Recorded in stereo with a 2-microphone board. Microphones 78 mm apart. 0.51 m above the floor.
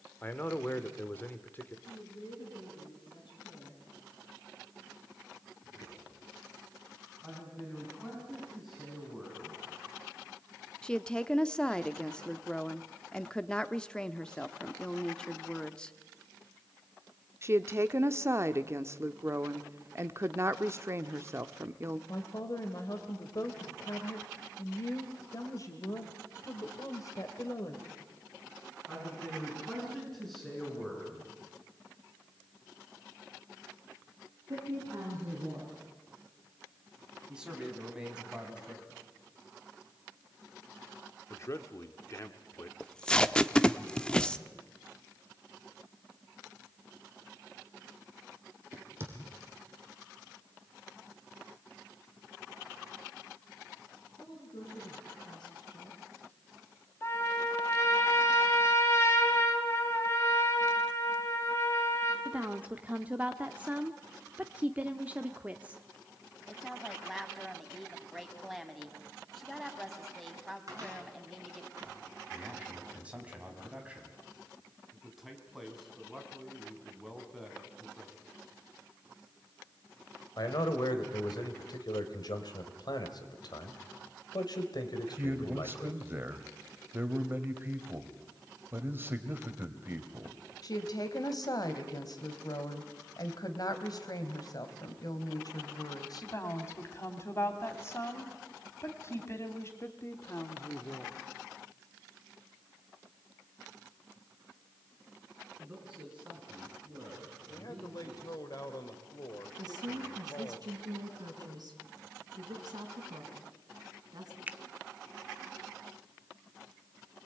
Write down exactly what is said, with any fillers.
I am not aware that there was any particular... I have been requested to say a word. She had taken a side against Luke Rowan and could not restrain herself from ill-natured words. She had taken a side against Luke Rowan and could not restrain herself from ill... My father and my husband were both in the cabinet, and you, young as you were, had but one step below it. I have been requested to say a word. Fifty pounds reward. He surveyed the remains of Barbara Frick. A dreadfully damp place. Would come to about that sum, but keep it and we shall be quits. It sounds like laughter on the eve of great calamity. She got up restlessly, crossed the room, and leaned against reaction of consumption on production. It's a tight place, but luckily we've been well fed up to present. I am not aware that there was any particular conjunction of the planets at the time, but should think it extremely likely. He had once lived there. There were many people, but insignificant people. She had taken a side against Luke Rowan and could not restrain herself from ill-natured words. The balance would come to about that sum, but keep it and we should fifty pounds reward. Looks as something were. They had the late load out on the floor. As soon as this gentleman approaches, he whips out the book. That's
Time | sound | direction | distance
0.2 | a man speaking | 25° left (ahead or behind) | 1.4 m
1.9 | a woman speaking | 70° left (ahead or behind) | 6 m
5.6 | scissors | 45° left (ahead or behind) | 9 m
7.2 | a man speaking | centre (ahead or behind) | 6 m
10.8 | a woman speaking | 10° left (ahead or behind) | 0.7 m
17.4 | a woman speaking | 35° right (ahead or behind) | 0.9 m
22.1 | a woman speaking | 50° left (ahead or behind) | 2.0 m
28.9 | a man speaking | 5° left (ahead or behind) | 7 m
34.5 | a woman speaking | 45° right (ahead or behind) | 5.5 m
37.3 | a man speaking | 10° right (ahead or behind) | 4 m
41.3 | a man speaking | 40° left (ahead or behind) | 1.1 m
42.8 | tape being pulled | 10° left (ahead or behind) | 0.7 m
48.7 | a crack | 30° right (ahead or behind) | 4 m
54.2 | a woman speaking | 70° left (ahead or behind) | 6 m
57.0 | a trumpet | 35° left (ahead or behind) | 3 m
62.2 | a woman speaking | 20° right (ahead or behind) | 0.9 m
66.5 | a woman speaking | centre (ahead or behind) | 3 m
70.7 | a cupboard door | 40° right (ahead or behind) | 7.5 m
72.3 | a man speaking | 20° right (ahead or behind) | 4.5 m
74.9 | a man speaking | centre (ahead or behind) | 3.5 m
80.4 | a man speaking | 65° left (ahead or behind) | 2.5 m
85.2 | a man speaking | 30° right (ahead or behind) | 2 m
90.6 | a woman speaking | 55° left (ahead or behind) | 2.5 m
96.2 | a woman speaking | 35° left (ahead or behind) | 3 m
99.8 | a woman speaking | 35° left (ahead or behind) | 1.3 m
105.6 | a man speaking | 20° right (ahead or behind) | 6.5 m
107.5 | a man speaking | 55° left (ahead or behind) | 2.5 m
109.6 | a woman speaking | 60° right (ahead or behind) | 4.5 m
114.5 | a finger snap | 20° right (ahead or behind) | 0.7 m